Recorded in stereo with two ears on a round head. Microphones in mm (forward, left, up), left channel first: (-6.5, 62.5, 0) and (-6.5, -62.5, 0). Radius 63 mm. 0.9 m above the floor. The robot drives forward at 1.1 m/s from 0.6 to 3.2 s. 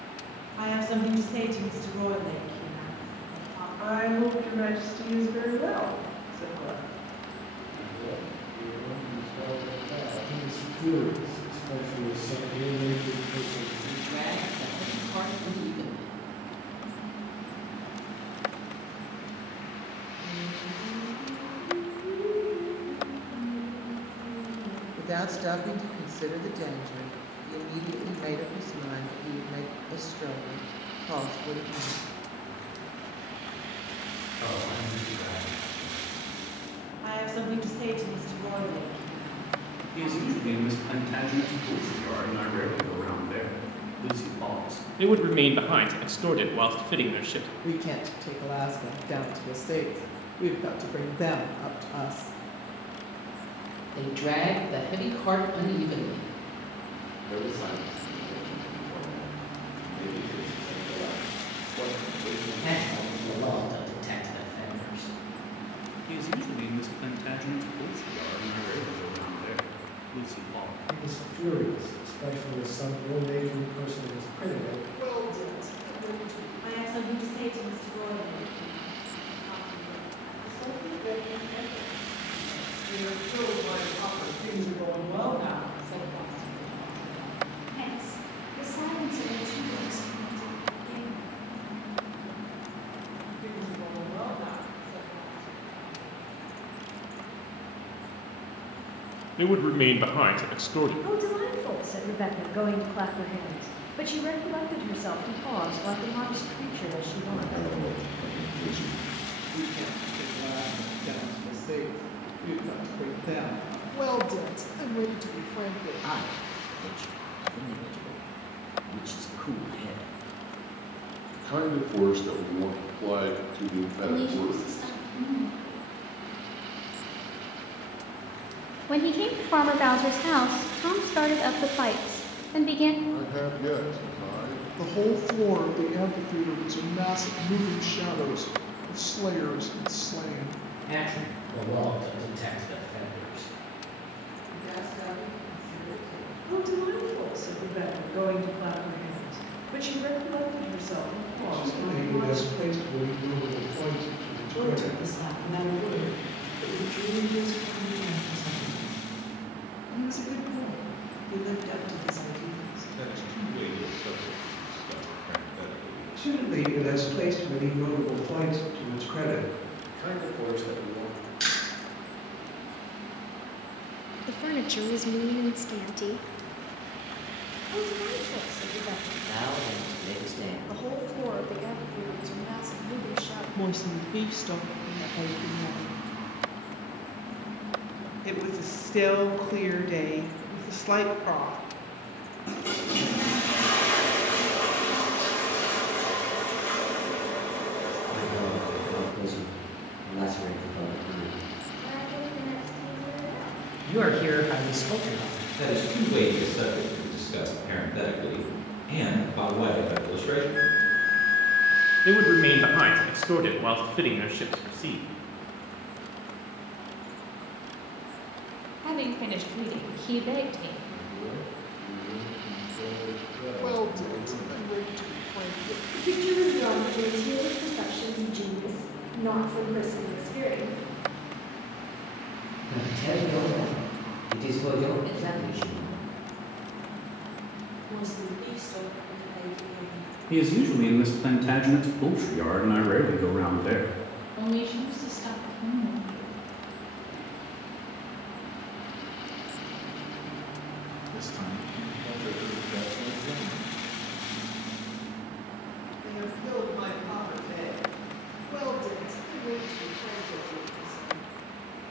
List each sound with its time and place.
0.6 s a woman speaking: 45° right (ahead or behind), 1.8 m; by 3.7 s 30° right (ahead or behind), 2.5 m
3.8 s a woman speaking: 5° right (ahead or behind), 2 m
7.7 s a man speaking: 45° right (ahead or behind), 2.5 m
10.3 s a man speaking: 30° left (ahead or behind), 1.0 m
13.8 s a woman speaking: 55° right (ahead or behind), 1.5 m
20.2 s singing: 50° left (ahead or behind), 3 m
25.0 s a woman speaking: 25° right (ahead or behind), 0.7 m
31.7 s a camera shutter: 20° left (ahead or behind), 3.5 m
34.4 s a man speaking: 80° left, 1.9 m
37.0 s a woman speaking: 50° right (ahead or behind), 1.4 m
40.0 s a man speaking: 5° left (ahead or behind), 2 m
45.0 s a man speaking: 40° right (ahead or behind), 0.6 m
47.6 s a woman speaking: 20° left (ahead or behind), 0.5 m
54.0 s a woman speaking: 65° left (ahead or behind), 1.9 m
57.3 s a man speaking: 35° left (ahead or behind), 1.6 m
62.6 s a man speaking: 85° left, 3.5 m
66.1 s a man speaking: 60° left (ahead or behind), 0.9 m
70.9 s a man speaking: 15° left (ahead or behind), 1.8 m
74.9 s a woman speaking: 60° left (ahead or behind), 2.5 m
76.6 s a woman speaking: 45° left (ahead or behind), 1.7 m
80.4 s a woman speaking: 70° left (ahead or behind), 3 m
82.9 s a man speaking: 60° left (ahead or behind), 3.5 m
84.4 s a woman speaking: 45° right (ahead or behind), 2 m
87.7 s a woman speaking: 65° left (ahead or behind), 3 m
93.4 s a woman speaking: 15° right (ahead or behind), 2 m
99.4 s a man speaking: 35° left (ahead or behind), 0.6 m
101.0 s a woman speaking: 10° left (ahead or behind), 0.9 m
107.3 s a man speaking: 35° left (ahead or behind), 1.2 m
109.5 s a woman speaking: 65° right (ahead or behind), 0.8 m
113.9 s a woman speaking: 35° left (ahead or behind), 0.5 m
116.0 s a man speaking: 5° left (ahead or behind), 0.9 m
121.3 s a man speaking: 35° right (ahead or behind), 0.9 m
124.0 s a woman speaking: 40° right (ahead or behind), 2 m
128.9 s a woman speaking: 15° left (ahead or behind), 0.7 m
133.0 s a man speaking: 30° left (ahead or behind), 1.0 m
134.8 s a woman speaking: 25° left (ahead or behind), 0.7 m
140.9 s a man speaking: 80° left, 2.5 m
144.5 s a woman speaking: 65° left (ahead or behind), 3 m
146.5 s a woman speaking: 65° right (ahead or behind), 1.6 m
151.5 s a man speaking: 50° right (ahead or behind), 3 m
154.5 s a woman speaking: 65° left (ahead or behind), 2.5 m
159.9 s a woman speaking: 50° left (ahead or behind), 1.5 m
163.0 s a man speaking: 35° right (ahead or behind), 1.4 m
166.2 s a man speaking: centre (ahead or behind), 3.5 m
169.9 s a man speaking: 65° right (ahead or behind), 1.6 m
171.4 s chewing: centre (ahead or behind), 3 m
174.3 s a woman speaking: 65° left (ahead or behind), 0.5 m
177.7 s a woman speaking: 25° right (ahead or behind), 0.7 m
179.2 s a man speaking: 25° right (ahead or behind), 1.1 m
180.7 s a woman speaking: 10° right (ahead or behind), 1.0 m
183.6 s a woman speaking: 40° left (ahead or behind), 0.6 m
188.2 s a woman speaking: 55° left (ahead or behind), 0.7 m
192.5 s a toilet flushing: 15° left (ahead or behind), 0.8 m
198.1 s a man speaking: 40° left (ahead or behind), 3.5 m
201.8 s a woman speaking: 55° left (ahead or behind), 2.5 m
203.9 s a man speaking: centre (ahead or behind), 1.4 m
205.6 s a man speaking: 65° left (ahead or behind), 2 m
210.5 s a flute: 20° left (ahead or behind), 0.8 m
212.1 s a man speaking: 15° right (ahead or behind), 0.8 m
218.8 s a woman speaking: 35° right (ahead or behind), 1.0 m
220.8 s a man speaking: 10° left (ahead or behind), 2.0 m
223.6 s a woman speaking: 35° left (ahead or behind), 0.6 m
225.9 s a woman speaking: 50° right (ahead or behind), 3 m
232.7 s a man speaking: 60° left (ahead or behind), 3.5 m
237.9 s a woman speaking: 30° right (ahead or behind), 3.5 m
240.3 s a man speaking: 5° left (ahead or behind), 0.8 m
244.3 s a woman speaking: 40° left (ahead or behind), 3 m
251.1 s a man speaking: 30° right (ahead or behind), 0.9 m
256.0 s a man speaking: 30° right (ahead or behind), 2.5 m
258.5 s a woman speaking: 35° left (ahead or behind), 2 m